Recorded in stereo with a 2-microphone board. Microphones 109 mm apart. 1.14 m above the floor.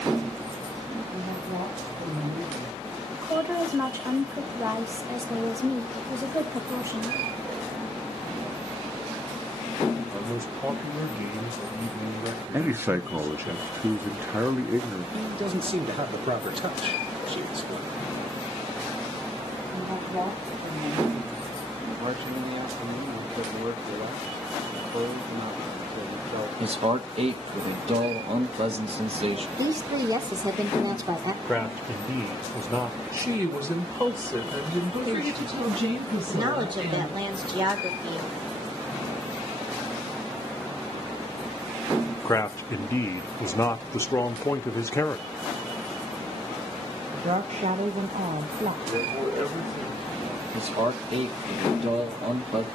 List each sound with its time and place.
1.1 s a woman speaking: 70° right (ahead or behind), 4 m
3.1 s a woman speaking: 25° right (ahead or behind), 1.5 m
10.1 s a man speaking: 20° right (ahead or behind), 0.8 m
12.5 s a man speaking: 20° right (ahead or behind), 0.7 m
15.1 s a man speaking: 55° right (ahead or behind), 1.3 m
19.7 s a woman speaking: 85° right, 5 m
22.0 s a man speaking: 45° right (ahead or behind), 0.8 m
26.6 s a man speaking: 60° right (ahead or behind), 0.8 m
29.6 s a woman speaking: 30° right (ahead or behind), 1.1 m
31.4 s a man speaking: 5° right (ahead or behind), 0.9 m
33.1 s a woman speaking: 25° right (ahead or behind), 1.2 m
34.9 s a woman speaking: 55° right (ahead or behind), 7 m
36.3 s a woman speaking: 40° right (ahead or behind), 1.7 m
42.2 s a man speaking: 25° left (ahead or behind), 0.6 m
47.1 s a woman speaking: 70° right (ahead or behind), 0.8 m
48.9 s a man speaking: 80° right, 4 m
50.5 s a man speaking: 60° right (ahead or behind), 1.4 m